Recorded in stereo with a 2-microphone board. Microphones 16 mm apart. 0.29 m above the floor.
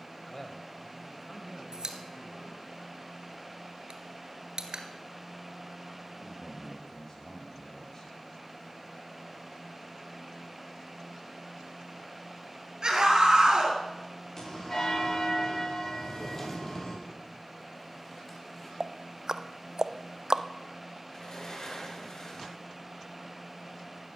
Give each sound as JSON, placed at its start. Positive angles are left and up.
{"t": 0.3, "sound": "a man speaking", "side_deg": 25, "distance_m": 1.4}
{"t": 1.7, "sound": "a pop", "side_deg": -50, "distance_m": 1.5}
{"t": 6.2, "sound": "a man speaking", "side_deg": 35, "distance_m": 7.5}
{"t": 12.8, "sound": "a scream", "side_deg": -50, "distance_m": 4.0}
{"t": 14.4, "sound": "a bell", "side_deg": 35, "distance_m": 9.0}
{"t": 16.0, "sound": "a drawer", "side_deg": 20, "distance_m": 5.0}
{"t": 18.8, "sound": "ticking", "side_deg": -45, "distance_m": 0.5}
{"t": 21.1, "sound": "a sliding door", "side_deg": 40, "distance_m": 3.5}